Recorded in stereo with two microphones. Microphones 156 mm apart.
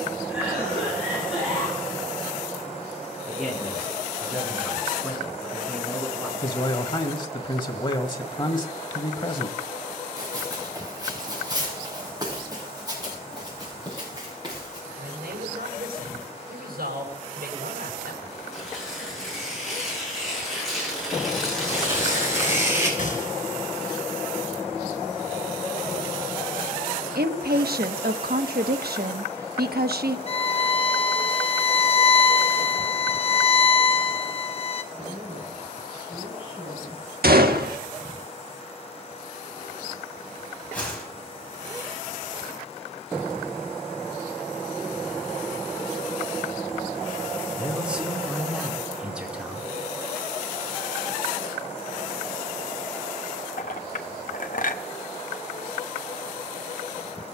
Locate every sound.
0.3 s a cough: 5° right (ahead or behind), 8.5 m
3.3 s a man speaking: 5° left (ahead or behind), 10 m
6.4 s a man speaking: 30° left (ahead or behind), 1.5 m
10.2 s running footsteps: 20° right (ahead or behind), 5.5 m; by 14.8 s 25° right (ahead or behind), 8 m
15.0 s a man speaking: 75° right (ahead or behind), 5.5 m
18.5 s tearing paper: centre (ahead or behind), 7 m
21.7 s tearing paper: 15° right (ahead or behind), 8 m
23.0 s a gunshot: 55° left (ahead or behind), 2.5 m
27.1 s a woman speaking: 80° right, 1.0 m
30.3 s a violin: 40° left (ahead or behind), 1.0 m
34.9 s a woman speaking: 10° right (ahead or behind), 8 m
37.2 s a gunshot: 75° right (ahead or behind), 1.3 m
40.7 s a whoosh: 10° left (ahead or behind), 4 m
47.6 s a man speaking: 5° right (ahead or behind), 2 m
53.6 s a clink: 60° left (ahead or behind), 0.9 m